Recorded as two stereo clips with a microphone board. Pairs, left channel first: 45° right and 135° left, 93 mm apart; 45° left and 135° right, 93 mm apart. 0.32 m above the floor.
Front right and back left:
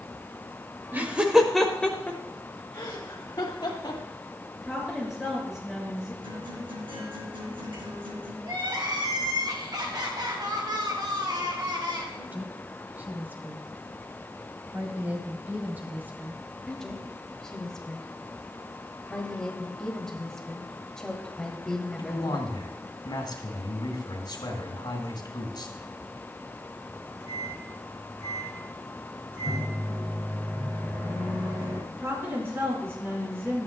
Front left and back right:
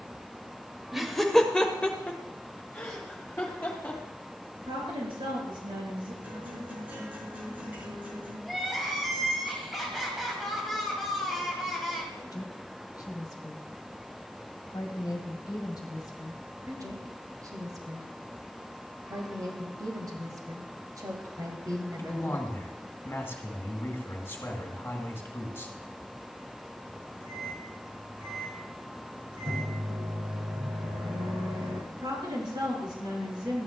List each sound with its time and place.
0.9 s laughter: 145° left, 1.2 m; by 4.0 s 15° right, 2 m
4.5 s a woman speaking: 140° right, 5.5 m
6.2 s a guitar: 155° left, 4.5 m
8.4 s crying: 135° left, 2 m
12.2 s a woman speaking: 70° left, 1.8 m
16.7 s a woman speaking: 125° right, 1.8 m
22.0 s a man speaking: 20° right, 2 m
26.9 s a microwave: 165° right, 6 m
31.9 s a woman speaking: 165° right, 5 m